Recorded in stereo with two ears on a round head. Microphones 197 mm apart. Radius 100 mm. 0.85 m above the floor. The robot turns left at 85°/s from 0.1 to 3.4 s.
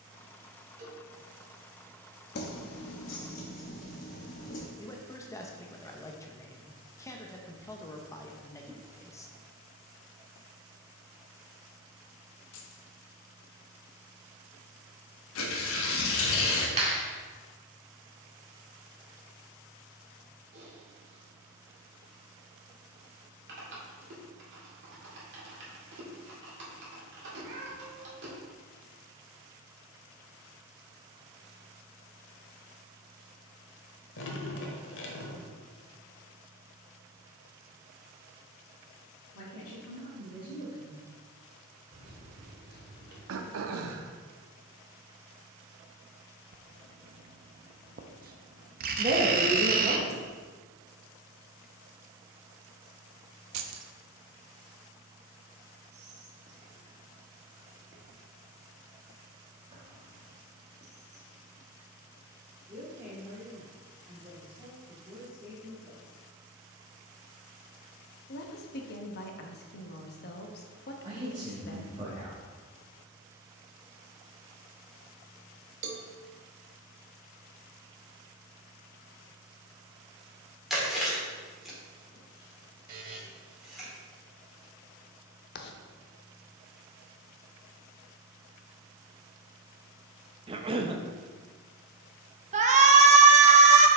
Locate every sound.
0.8 s a cowbell: 70° right (ahead or behind), 2 m; by 1.1 s 45° right (ahead or behind), 2 m
2.4 s keys jangling: 125° left, 0.9 m; by 4.7 s 40° left, 0.9 m
4.8 s a man speaking: 15° left (ahead or behind), 0.6 m
8.7 s a whoosh: 20° right (ahead or behind), 1.8 m
12.5 s keys jangling: 85° left, 0.8 m
15.3 s tearing paper: 70° left (ahead or behind), 0.9 m
16.8 s a clap: 35° right (ahead or behind), 1.6 m
20.5 s typing on a keyboard: 55° right (ahead or behind), 2 m
27.3 s a cat meowing: 75° right (ahead or behind), 1.6 m
34.2 s dripping: 60° left (ahead or behind), 0.9 m
39.4 s a woman speaking: 80° left, 1.9 m
41.9 s a microwave: 45° right (ahead or behind), 1.7 m
43.3 s throat clearing: 70° right (ahead or behind), 0.6 m
46.5 s writing: 45° right (ahead or behind), 0.6 m
49.0 s a woman speaking: 30° right (ahead or behind), 0.8 m
53.5 s keys jangling: 80° right, 0.5 m
55.9 s whispering: 35° right (ahead or behind), 1.6 m
62.7 s a woman speaking: 25° right (ahead or behind), 1.4 m
68.3 s a woman speaking: 50° left (ahead or behind), 0.9 m
71.0 s a man speaking: 15° right (ahead or behind), 1.9 m
75.8 s a cowbell: 60° right (ahead or behind), 0.6 m
80.7 s chewing: centre (ahead or behind), 2 m
82.9 s a buzzer: 40° right (ahead or behind), 0.9 m
85.5 s writing: 50° left (ahead or behind), 0.7 m
90.5 s a cough: 25° right (ahead or behind), 0.6 m
92.5 s a shout: 35° right (ahead or behind), 0.8 m